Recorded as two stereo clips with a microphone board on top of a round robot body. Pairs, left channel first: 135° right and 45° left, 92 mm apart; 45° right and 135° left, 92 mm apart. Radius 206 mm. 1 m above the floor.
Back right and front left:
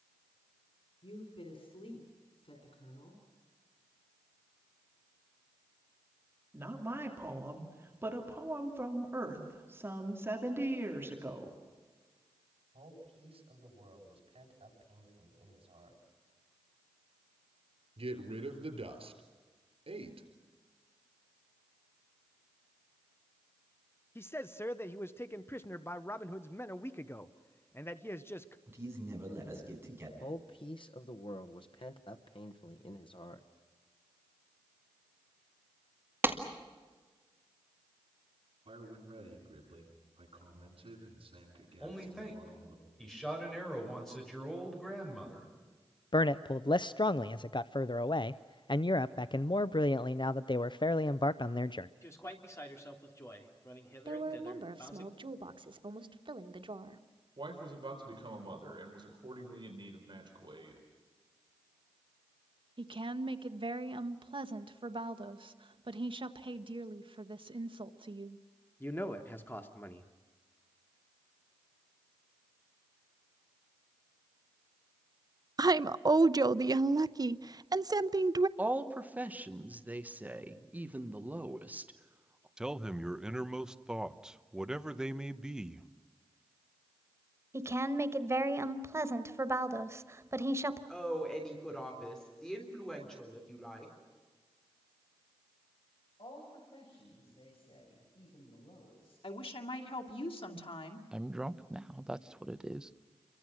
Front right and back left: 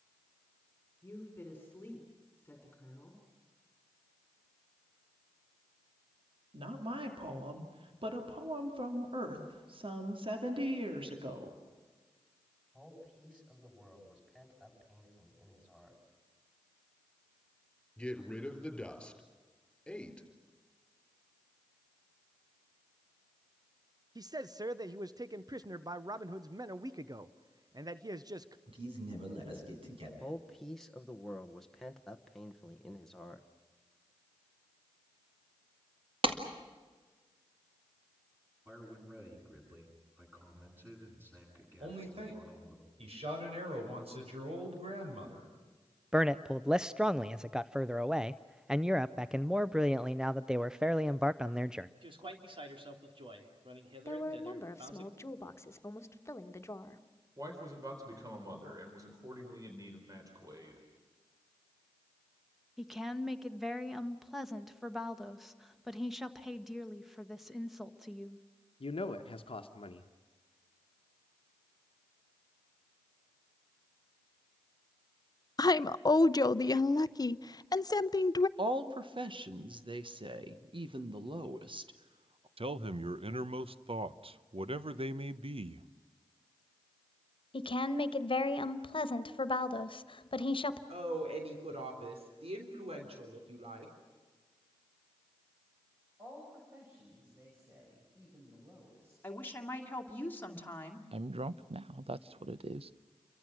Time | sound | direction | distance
1.0 | a woman speaking | 115° right | 5 m
6.5 | a woman speaking | 110° left | 3 m
12.7 | a man speaking | 55° left | 9 m
18.0 | a man speaking | 35° left | 4 m
24.1 | a man speaking | 165° left | 1.1 m
28.7 | a man speaking | 110° left | 8.5 m
30.2 | a man speaking | 130° right | 1.3 m
36.2 | a clap | 110° left | 2 m
38.6 | a man speaking | 65° left | 9 m
41.8 | a man speaking | 140° left | 6.5 m
46.1 | a man speaking | 145° right | 0.7 m
52.0 | a man speaking | 165° left | 3.5 m
54.0 | a woman speaking | 15° left | 1.5 m
57.4 | a man speaking | 80° left | 4 m
62.8 | a woman speaking | 45° left | 1.6 m
68.8 | a man speaking | 70° right | 1.1 m
75.6 | a woman speaking | straight ahead | 0.7 m
78.6 | a woman speaking | 115° left | 1.5 m
82.6 | a man speaking | 125° left | 1.0 m
87.5 | a woman speaking | 15° right | 1.2 m
90.9 | a woman speaking | 140° left | 3.5 m
96.2 | a woman speaking | 160° right | 7 m
99.2 | a woman speaking | 115° right | 2.5 m
101.1 | a woman speaking | 125° left | 0.8 m